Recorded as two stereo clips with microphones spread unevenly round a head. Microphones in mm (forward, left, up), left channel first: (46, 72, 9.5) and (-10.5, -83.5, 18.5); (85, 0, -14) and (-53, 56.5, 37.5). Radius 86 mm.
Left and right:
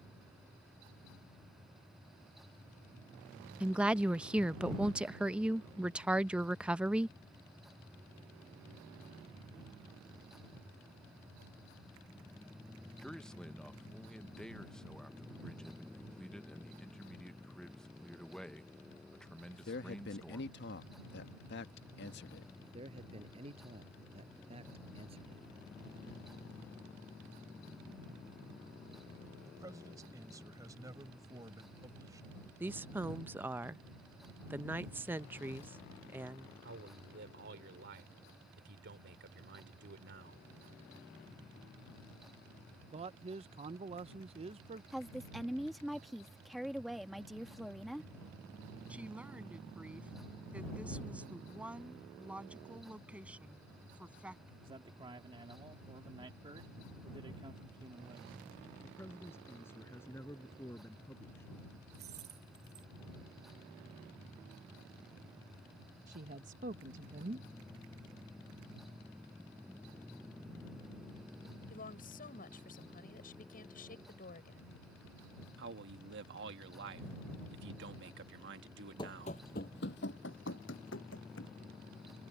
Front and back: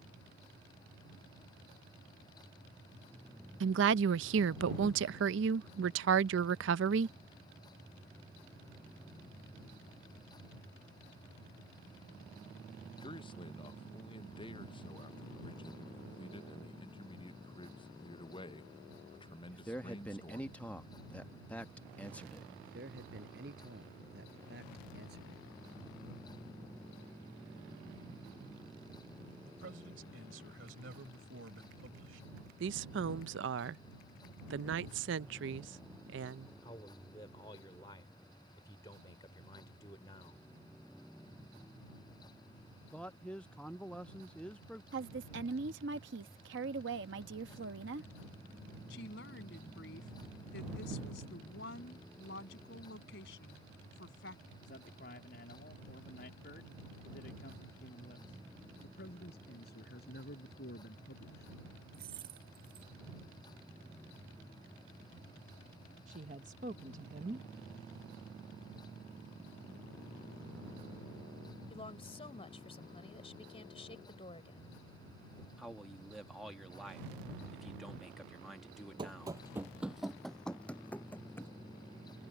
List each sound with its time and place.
3.6 s a woman speaking: 165° left
13.0 s a man speaking: 10° right
19.5 s a man speaking: 55° left
22.6 s a man speaking: 170° right
29.4 s a man speaking: straight behind
32.6 s a woman speaking: 170° left
36.6 s a man speaking: 90° right
42.9 s a man speaking: 75° right
44.9 s a woman speaking: 160° left
48.9 s a woman speaking: 30° right
54.6 s a man speaking: 50° right
58.8 s a man speaking: 5° right
61.9 s keys jangling: 165° right
66.1 s a woman speaking: 150° right
71.7 s a woman speaking: 30° left
75.6 s a man speaking: 105° right
79.0 s running footsteps: 135° left; by 81.5 s 60° left